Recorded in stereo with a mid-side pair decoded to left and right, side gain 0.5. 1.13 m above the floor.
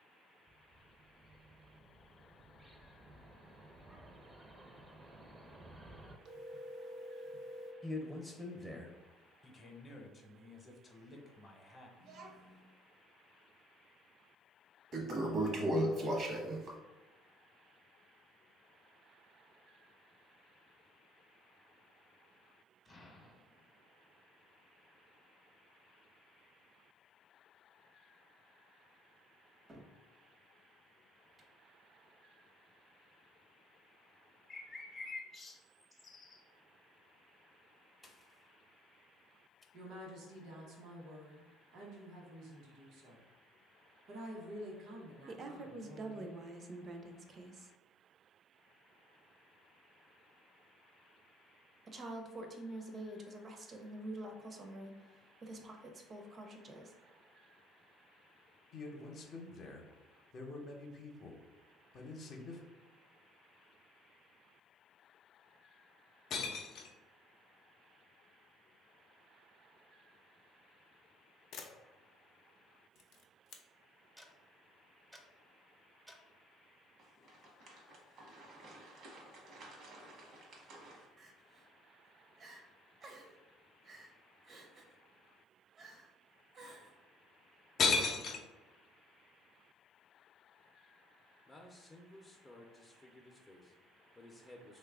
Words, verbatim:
He had once lived there. He came nearer to me as if to lick my hand. The Gerber toilet flushing. Your Majesty doubts my word, and you have reason to do so. But I have really come to that. The effort was doubly wise in Brandon's case. A child fourteen years of age was arrested in the Rue de la Poissonnerie with his pockets full of cartridges. He had once lived there. There were many people, but insignificant. Not a single scar disfigured his face, but his head was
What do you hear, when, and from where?
0.5 s a bird: 20° right, 0.5 m
6.2 s a phone ringing: 65° right, 0.5 m
7.8 s a man speaking: 10° left, 0.6 m
9.4 s a man speaking: 30° left, 0.8 m
12.0 s a child speaking: 65° right, 1.0 m
14.9 s a toilet flushing: 55° right, 0.8 m
22.9 s an explosion: 25° left, 0.8 m
29.7 s a cupboard door: 35° right, 0.6 m
34.5 s a bird: 30° left, 0.9 m
38.0 s a pop: 15° left, 0.7 m
39.7 s a woman speaking: 70° right, 1.1 m
45.3 s a woman speaking: 50° right, 0.5 m
51.9 s a woman speaking: 40° right, 0.6 m
58.7 s a man speaking: 50° left, 0.7 m
66.3 s breaking glass: 65° left, 0.5 m
71.5 s a camera shutter: 65° left, 0.5 m
74.2 s ticking: 10° right, 0.5 m
77.0 s a rattle: 65° right, 1.0 m
81.2 s crying: 45° right, 0.7 m
87.8 s breaking glass: 60° left, 0.6 m
91.5 s a man speaking: 20° left, 0.5 m